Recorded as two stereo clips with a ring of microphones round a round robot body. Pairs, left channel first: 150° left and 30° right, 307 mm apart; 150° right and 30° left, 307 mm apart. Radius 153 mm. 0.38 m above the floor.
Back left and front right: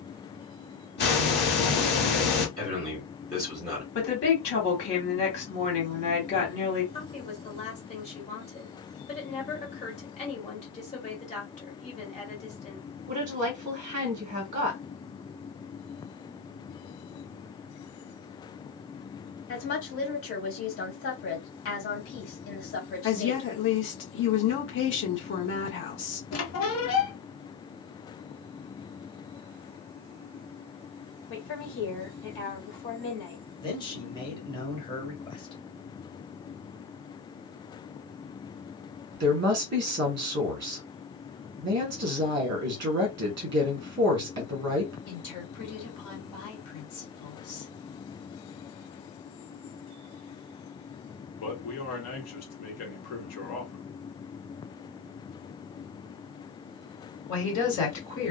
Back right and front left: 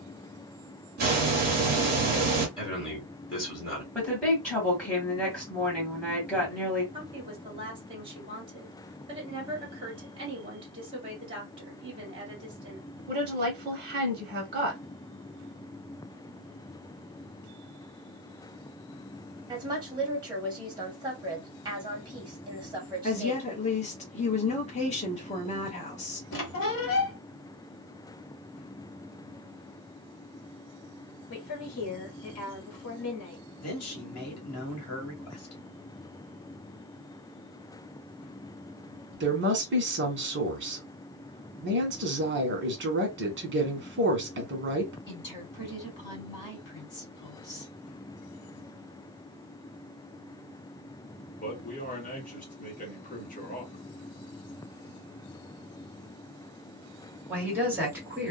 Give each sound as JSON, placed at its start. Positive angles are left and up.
{"t": 1.0, "sound": "a hiss", "azimuth_deg": 90, "distance_m": 1.2}
{"t": 2.6, "sound": "a man speaking", "azimuth_deg": -95, "distance_m": 1.4}
{"t": 4.0, "sound": "a woman speaking", "azimuth_deg": 120, "distance_m": 1.6}
{"t": 6.9, "sound": "a woman speaking", "azimuth_deg": 95, "distance_m": 1.7}
{"t": 13.1, "sound": "a woman speaking", "azimuth_deg": 5, "distance_m": 1.0}
{"t": 19.5, "sound": "a woman speaking", "azimuth_deg": 105, "distance_m": 1.7}
{"t": 23.0, "sound": "a woman speaking", "azimuth_deg": 155, "distance_m": 0.9}
{"t": 26.3, "sound": "a squeak", "azimuth_deg": 170, "distance_m": 1.2}
{"t": 31.3, "sound": "a woman speaking", "azimuth_deg": -170, "distance_m": 1.3}
{"t": 33.6, "sound": "a man speaking", "azimuth_deg": -140, "distance_m": 1.2}
{"t": 39.1, "sound": "a woman speaking", "azimuth_deg": 0, "distance_m": 1.1}
{"t": 45.1, "sound": "a woman speaking", "azimuth_deg": 165, "distance_m": 1.9}
{"t": 51.4, "sound": "a man speaking", "azimuth_deg": 155, "distance_m": 1.2}
{"t": 57.3, "sound": "a woman speaking", "azimuth_deg": 110, "distance_m": 2.0}